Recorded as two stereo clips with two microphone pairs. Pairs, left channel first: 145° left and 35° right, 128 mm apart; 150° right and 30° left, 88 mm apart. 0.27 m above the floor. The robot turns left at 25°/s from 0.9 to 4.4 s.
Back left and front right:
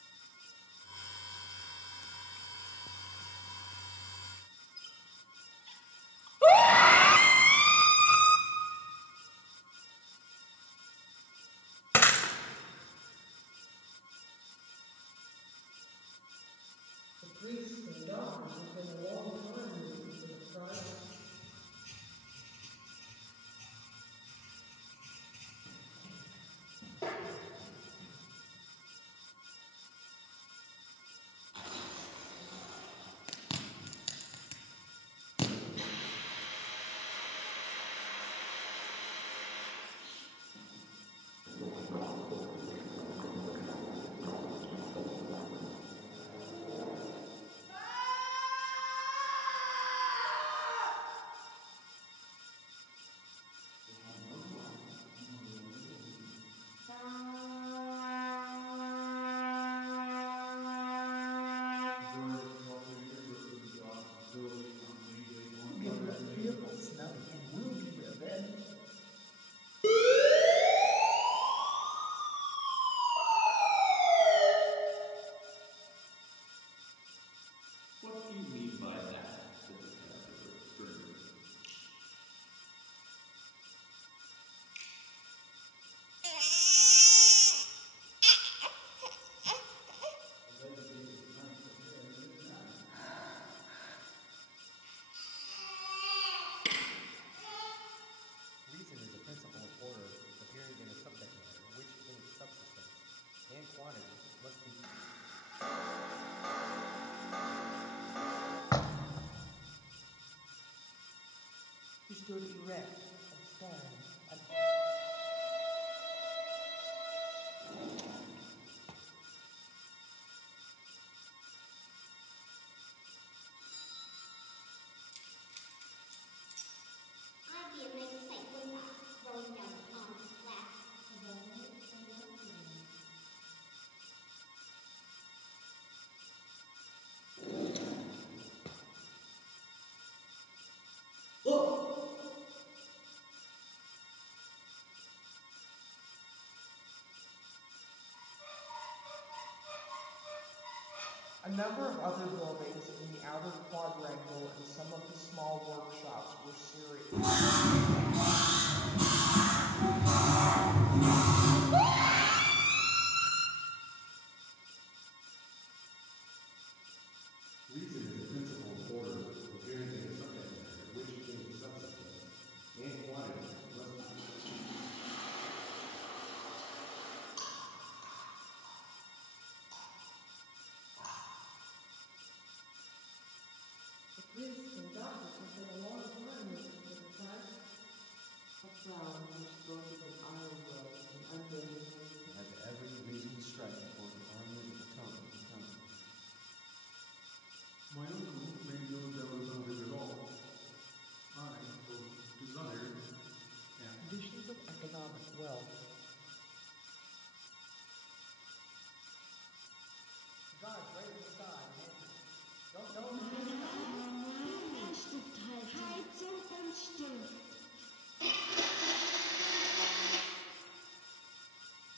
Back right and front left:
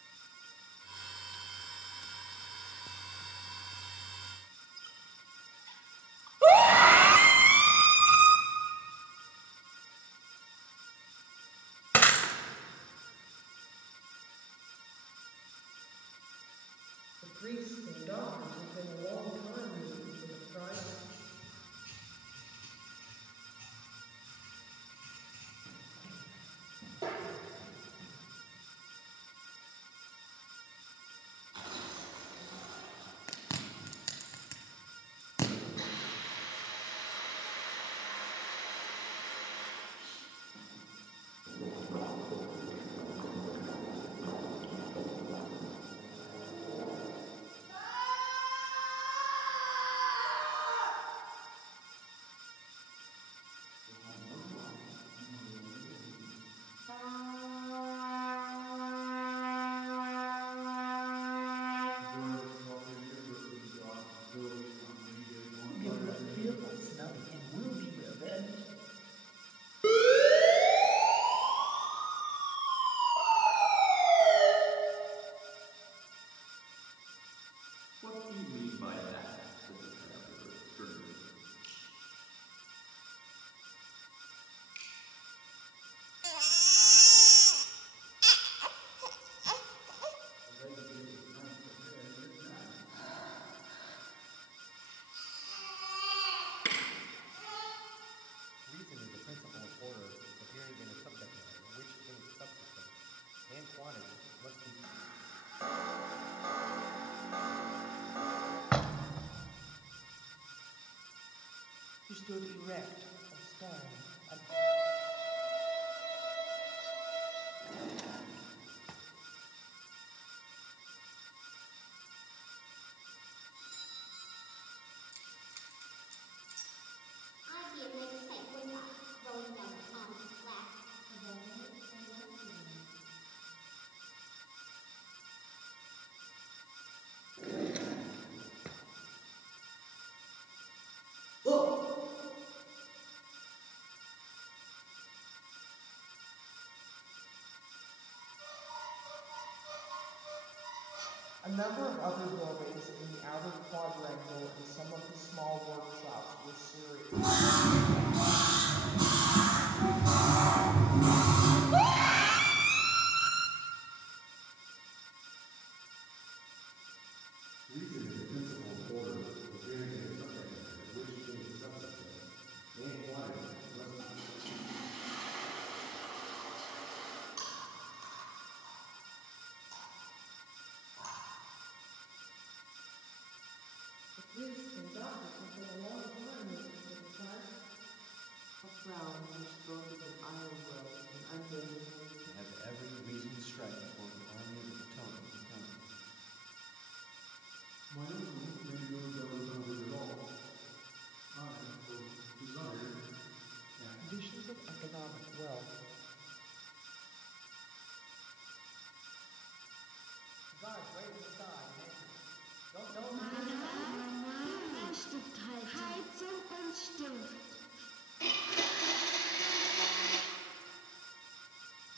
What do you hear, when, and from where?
4.8 s a squeak: 165° left, 1.1 m
6.4 s a scream: 75° left, 1.0 m
11.9 s breaking glass: 170° right, 0.7 m
17.2 s a woman speaking: 65° right, 4.5 m
20.7 s writing: 35° right, 2.5 m
25.6 s running footsteps: 95° left, 6.5 m; by 28.0 s 90° left, 8 m
27.0 s tapping: 80° left, 6 m
31.5 s tearing paper: 10° left, 2 m
33.3 s chewing: 165° left, 1.2 m
35.8 s a hiss: 160° left, 4 m
40.0 s a squeak: 120° left, 6.5 m
41.5 s boiling: 20° left, 2 m
45.9 s a microwave: 60° left, 4.5 m
47.7 s a shout: 70° left, 4.5 m
53.9 s a man speaking: 50° left, 4.5 m
56.9 s a trumpet: 130° left, 2.5 m
62.0 s a man speaking: 105° left, 4.5 m
65.7 s a man speaking: 90° left, 1.6 m
69.8 s a siren: 140° left, 3.5 m; by 74.5 s 130° left, 6 m
78.0 s a man speaking: 160° left, 3 m
81.6 s dripping: 140° left, 4.5 m
86.2 s a baby crying: 10° right, 0.5 m
90.5 s a man speaking: 155° left, 4.5 m
92.9 s breathing: 135° right, 2.0 m
94.8 s a baby crying: 145° left, 5.5 m
96.7 s a thud: 150° left, 1.9 m
98.7 s a man speaking: 15° right, 1.3 m
104.8 s a chime: 55° left, 1.6 m
108.7 s knocking: 140° left, 0.6 m
112.1 s a woman speaking: 130° left, 1.1 m
114.5 s a violin: 160° left, 3.5 m
117.6 s a drawer: 50° right, 0.7 m
123.6 s a doorbell: 45° left, 5.5 m
125.1 s keys jangling: 25° right, 1.6 m
127.5 s a woman speaking: 175° left, 2.5 m
131.1 s a woman speaking: 140° left, 3 m
137.4 s a drawer: 105° left, 1.0 m
141.4 s a shout: 155° left, 3.5 m
148.1 s a squeak: 70° left, 1.0 m
151.4 s a woman speaking: 50° left, 1.2 m
157.1 s a scream: 5° left, 2.5 m
161.7 s a scream: 55° right, 1.4 m
167.7 s a man speaking: 80° left, 4 m
174.0 s a toilet flushing: 120° left, 2.5 m
177.4 s chewing: 90° left, 7 m
184.2 s a woman speaking: 15° left, 5.5 m
188.6 s a woman speaking: 115° left, 2 m
192.2 s a man speaking: 70° right, 2.0 m
197.9 s a man speaking: 65° left, 3.5 m
204.0 s a woman speaking: 85° left, 1.0 m
210.5 s a man speaking: 105° left, 1.6 m
212.9 s a cupboard door: 115° left, 1.0 m
218.2 s a blender: 90° right, 2 m